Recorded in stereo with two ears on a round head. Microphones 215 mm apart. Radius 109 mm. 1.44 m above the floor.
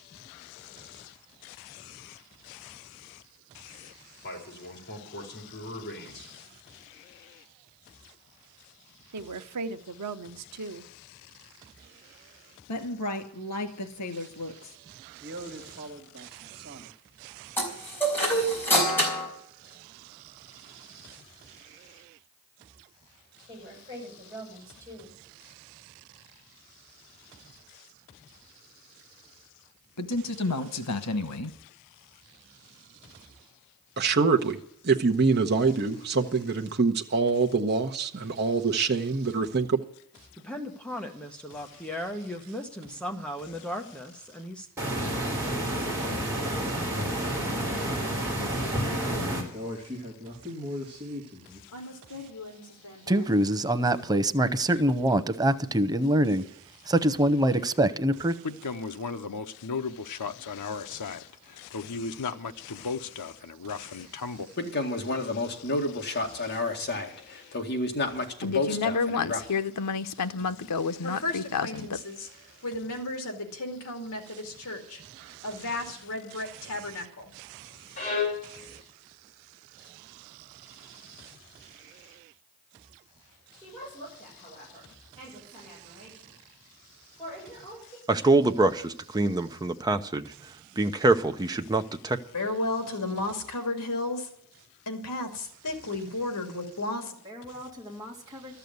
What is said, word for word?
Life was once more coursing through her veins. They were afraid of the Romans, too. Button Bright liked the sailor's looks. The odor followed by the sun. They were afraid of the Romans, too. But didn't it amount to that anyway? Assuredly, if you mean as I do, something that includes all the loss and all the shame that are thinkable. Depend upon it, Mister LaPierre, you have missed him somehow in the darkness, and he's... Now, if you had nothing more to say to me... I must beg you, Elizabeth. Two bruises on that place mark a certain want of aptitude in learning, such as one might expect in a person... Whitcomb was one of the most notable shots on our side, though he was not much to boast of in a rough and tumble. Whitcomb was one of the most notable shots on our side, though he was not much to and boast of. Did you never once hear that the money spent a month ago was not three thousand? The first acquaintances were the members of the Tincombe Methodist Church, a vast red brick tabernacle. He was looked at, however, and with some admiration. For in your own... I stole the brushes to clean them from the passage, being careful he should not detect... Farewell to the moss-covered hills and paths thickly bordered with blossom. Farewell to the moss-covered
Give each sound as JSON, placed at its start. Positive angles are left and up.
{"t": 4.2, "sound": "a man speaking", "side_deg": 45, "distance_m": 4.5}
{"t": 9.1, "sound": "a woman speaking", "side_deg": -80, "distance_m": 0.9}
{"t": 12.7, "sound": "a woman speaking", "side_deg": 85, "distance_m": 2.5}
{"t": 15.2, "sound": "a man speaking", "side_deg": -45, "distance_m": 2.0}
{"t": 17.6, "sound": "a chime", "side_deg": 10, "distance_m": 4.0}
{"t": 23.5, "sound": "a woman speaking", "side_deg": -15, "distance_m": 6.5}
{"t": 30.0, "sound": "a man speaking", "side_deg": 80, "distance_m": 1.2}
{"t": 34.0, "sound": "a man speaking", "side_deg": -45, "distance_m": 0.9}
{"t": 40.4, "sound": "a woman speaking", "side_deg": 5, "distance_m": 1.0}
{"t": 44.8, "sound": "a hiss", "side_deg": -10, "distance_m": 4.0}
{"t": 49.5, "sound": "a man speaking", "side_deg": -20, "distance_m": 2.5}
{"t": 51.7, "sound": "a woman speaking", "side_deg": 85, "distance_m": 4.0}
{"t": 53.1, "sound": "a man speaking", "side_deg": -15, "distance_m": 0.7}
{"t": 58.4, "sound": "a man speaking", "side_deg": 80, "distance_m": 0.7}
{"t": 64.6, "sound": "a man speaking", "side_deg": 45, "distance_m": 2.0}
{"t": 68.4, "sound": "a woman speaking", "side_deg": 80, "distance_m": 0.8}
{"t": 71.0, "sound": "a woman speaking", "side_deg": 65, "distance_m": 2.5}
{"t": 78.0, "sound": "a violin", "side_deg": 30, "distance_m": 7.0}
{"t": 83.6, "sound": "a woman speaking", "side_deg": 10, "distance_m": 8.0}
{"t": 88.1, "sound": "a man speaking", "side_deg": -15, "distance_m": 0.7}
{"t": 92.3, "sound": "a woman speaking", "side_deg": 70, "distance_m": 2.5}
{"t": 97.2, "sound": "a woman speaking", "side_deg": -15, "distance_m": 3.0}